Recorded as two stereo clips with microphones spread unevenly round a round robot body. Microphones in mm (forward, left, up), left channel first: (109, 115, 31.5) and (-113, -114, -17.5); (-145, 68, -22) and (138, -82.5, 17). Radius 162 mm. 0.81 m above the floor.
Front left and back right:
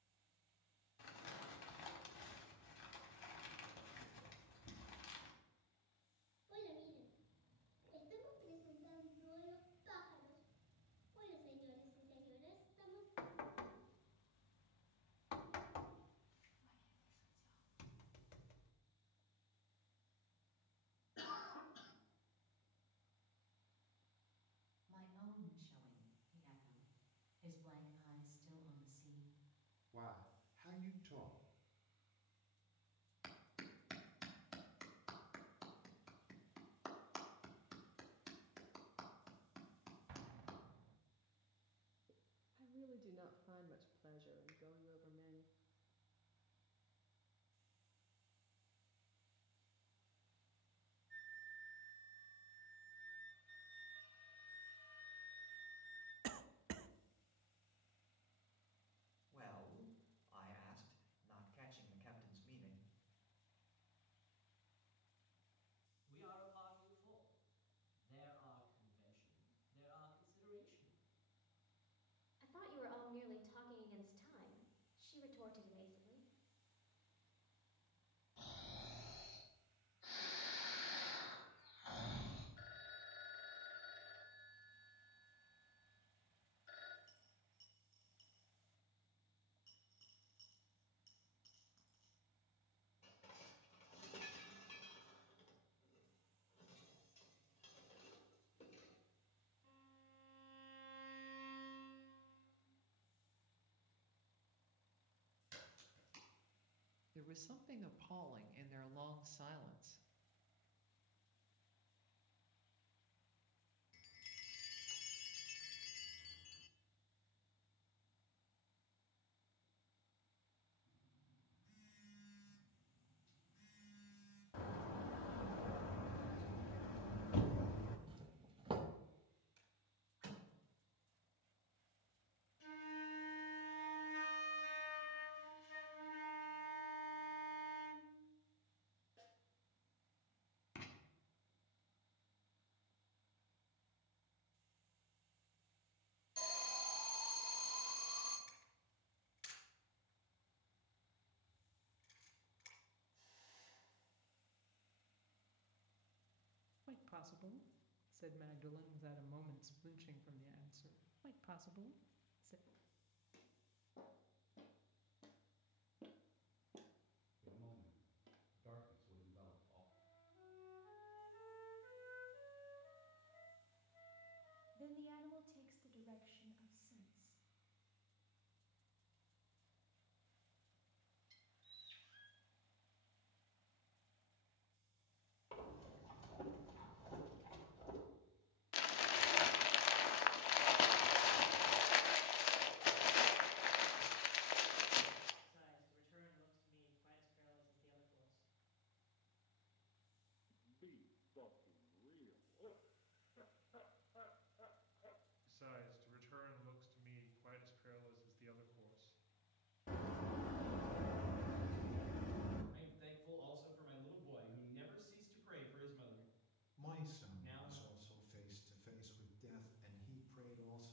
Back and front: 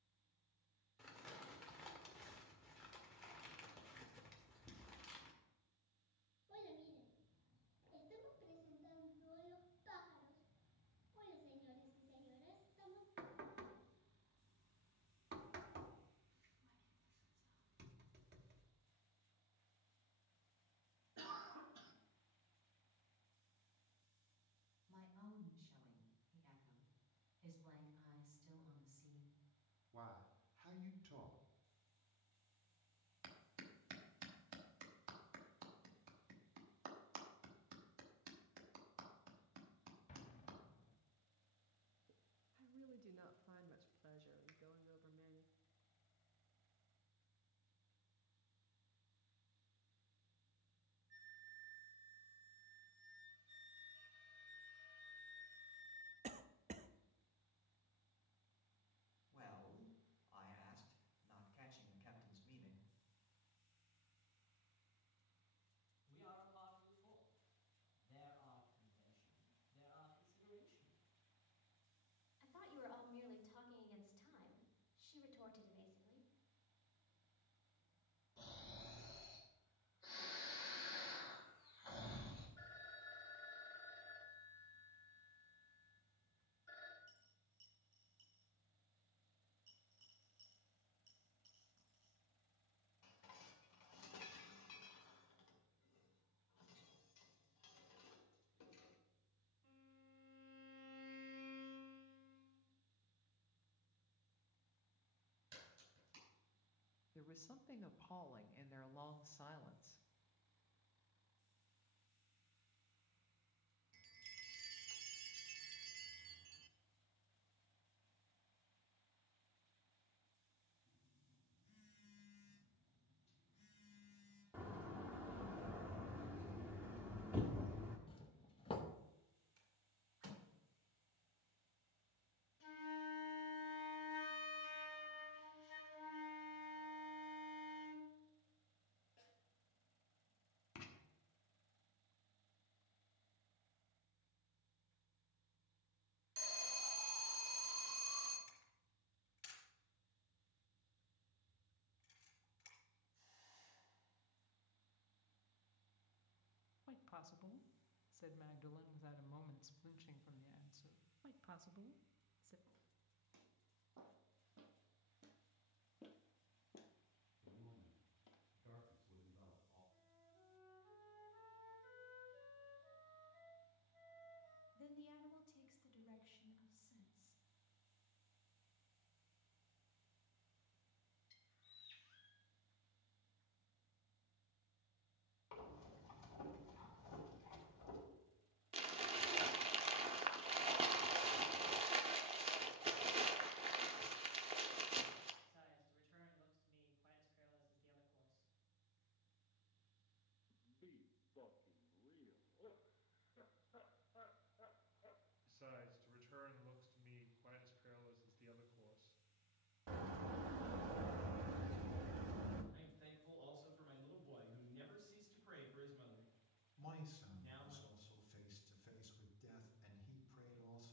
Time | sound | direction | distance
1.0 | crumpling | 65° left | 1.7 m
6.5 | a child speaking | 90° right | 5.5 m
13.2 | knocking | 35° left | 0.9 m
21.2 | a cough | straight ahead | 1.4 m
24.9 | a woman speaking | 60° right | 6 m
29.9 | a man speaking | 75° right | 1.4 m
33.2 | a clap | 45° right | 1.4 m
40.1 | an explosion | 140° right | 0.8 m
42.1 | a woman speaking | 65° right | 0.6 m
44.5 | a finger snap | 65° right | 0.8 m
51.1 | a flute | 40° right | 1.9 m
56.2 | a cough | 100° right | 0.5 m
59.3 | a man speaking | 135° left | 3 m
66.1 | a man speaking | 75° left | 4.5 m
72.4 | a woman speaking | 125° left | 2.5 m
78.4 | snoring | 75° left | 3 m
82.6 | a phone ringing | 70° left | 1.5 m
87.1 | a dropped coin | 40° right | 4.5 m
93.0 | dishes clattering | 120° left | 1.9 m
99.6 | a violin | 80° right | 2.5 m
105.5 | a crack | 85° right | 5.5 m
107.2 | a woman speaking | 140° right | 0.7 m
113.9 | a chime | straight ahead | 0.6 m
120.8 | a phone buzzing | 85° left | 2.5 m
124.5 | a door slam | 60° left | 1.3 m
128.1 | a doorbell | 170° right | 0.9 m
129.6 | a rattle | 80° right | 2.5 m
132.6 | a flute | 95° left | 3 m
139.2 | a snare drum | 140° left | 3.5 m
140.8 | writing | 105° left | 1.3 m
146.4 | an alarm | 35° right | 1.8 m
148.5 | a camera shutter | 105° left | 3.5 m
153.1 | a hiss | 65° right | 6 m
156.9 | a woman speaking | 170° left | 0.9 m
161.2 | a woman speaking | 80° right | 0.6 m
162.7 | footsteps | 10° right | 2 m
167.4 | a man speaking | 60° right | 2.5 m
169.9 | a flute | 60° left | 3 m
174.8 | a woman speaking | 150° left | 1.8 m
181.3 | a bird | 150° left | 1.9 m
185.5 | breathing | 120° left | 3.5 m
188.7 | crumpling | 45° left | 0.7 m
195.4 | a man speaking | 25° right | 2 m
200.5 | a man speaking | 120° left | 0.6 m
205.5 | a man speaking | 90° right | 1.6 m
209.9 | a door slam | 25° right | 1.1 m
212.7 | a man speaking | 75° right | 5.5 m
216.8 | a man speaking | 105° left | 3 m